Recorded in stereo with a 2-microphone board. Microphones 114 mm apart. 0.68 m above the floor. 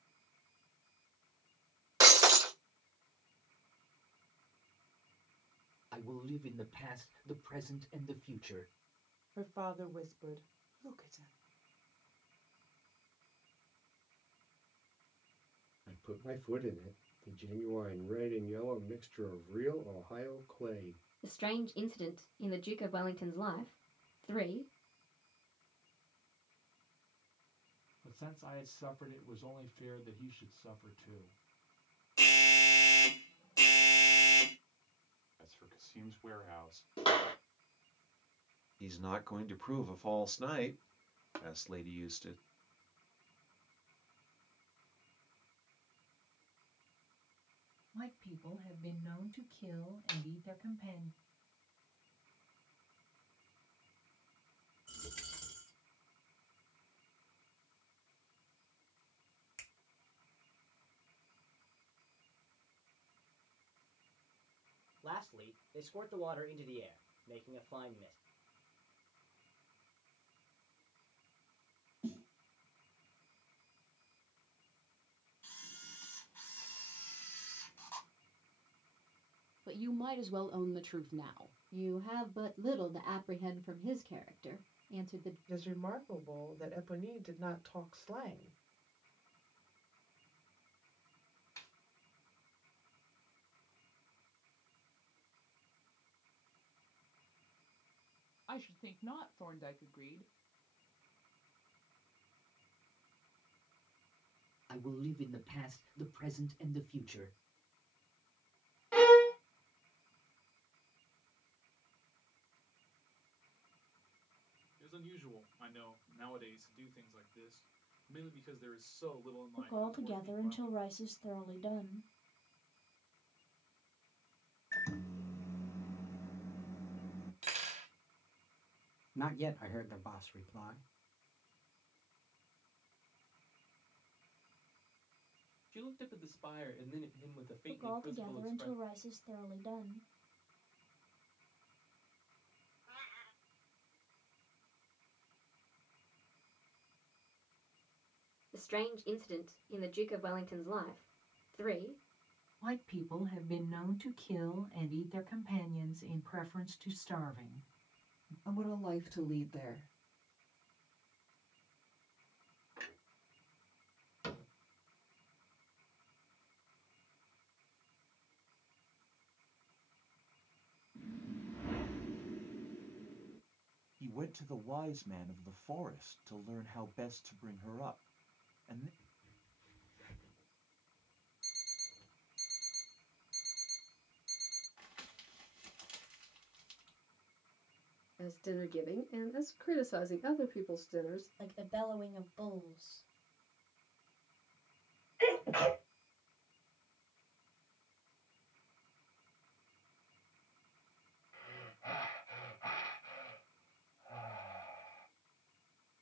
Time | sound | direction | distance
2.0 | breaking glass | 30° right (ahead or behind) | 1.2 m
5.9 | a man speaking | 10° right (ahead or behind) | 2 m
9.4 | a woman speaking | 30° right (ahead or behind) | 0.7 m
15.9 | a man speaking | 5° right (ahead or behind) | 1.8 m
21.2 | a woman speaking | 45° left (ahead or behind) | 0.7 m
28.0 | a man speaking | 40° left (ahead or behind) | 1.4 m
32.2 | an alarm | 30° left (ahead or behind) | 1.2 m
35.4 | a man speaking | 5° right (ahead or behind) | 1.7 m
37.0 | a clap | 50° left (ahead or behind) | 0.8 m
38.8 | a man speaking | 5° left (ahead or behind) | 0.7 m
41.4 | tapping | 20° right (ahead or behind) | 0.6 m
47.9 | a woman speaking | 25° right (ahead or behind) | 2.5 m
50.1 | a snare drum | 35° left (ahead or behind) | 0.6 m
54.9 | a dropped coin | 5° left (ahead or behind) | 1.6 m
59.6 | a finger snap | 25° left (ahead or behind) | 1.4 m
65.0 | a man speaking | 40° right (ahead or behind) | 0.9 m
72.0 | a snare drum | 15° right (ahead or behind) | 0.9 m
75.4 | a camera shutter | 15° left (ahead or behind) | 1.1 m
79.7 | a woman speaking | 40° right (ahead or behind) | 0.6 m
81.7 | a woman speaking | 40° right (ahead or behind) | 0.6 m
85.5 | a woman speaking | 5° right (ahead or behind) | 1.3 m
91.6 | a snare drum | 25° left (ahead or behind) | 1.1 m
98.5 | a woman speaking | 35° left (ahead or behind) | 0.6 m
104.7 | a man speaking | 5° left (ahead or behind) | 1.5 m
108.9 | a violin | 10° left (ahead or behind) | 0.5 m
114.8 | a man speaking | centre (ahead or behind) | 1.7 m
119.6 | a woman speaking | 55° left (ahead or behind) | 1.0 m
124.7 | a microwave | 20° left (ahead or behind) | 0.5 m
127.4 | cutlery clinking | 75° right (ahead or behind) | 0.8 m
129.2 | a man speaking | 25° left (ahead or behind) | 0.7 m
135.7 | a man speaking | 20° left (ahead or behind) | 1.1 m
137.7 | a woman speaking | 35° right (ahead or behind) | 0.9 m
142.9 | a cat meowing | 25° right (ahead or behind) | 1.6 m
148.5 | a woman speaking | 10° left (ahead or behind) | 2 m
152.6 | a woman speaking | 5° right (ahead or behind) | 2.5 m
158.4 | a woman speaking | 20° left (ahead or behind) | 1.5 m
162.8 | a clunk | 25° right (ahead or behind) | 1.9 m
164.2 | a cupboard door | 25° left (ahead or behind) | 1.5 m
170.9 | a whoosh | 15° left (ahead or behind) | 0.9 m
174.0 | a man speaking | 20° right (ahead or behind) | 0.6 m
179.0 | a crack | 25° left (ahead or behind) | 1.2 m
181.4 | an alarm clock | centre (ahead or behind) | 1.6 m
184.8 | crumpling | 10° right (ahead or behind) | 1.7 m
188.2 | a woman speaking | 25° left (ahead or behind) | 1.0 m
191.4 | a woman speaking | 20° right (ahead or behind) | 2 m
195.2 | a sneeze | 15° left (ahead or behind) | 1.6 m
201.3 | breathing | 30° left (ahead or behind) | 0.9 m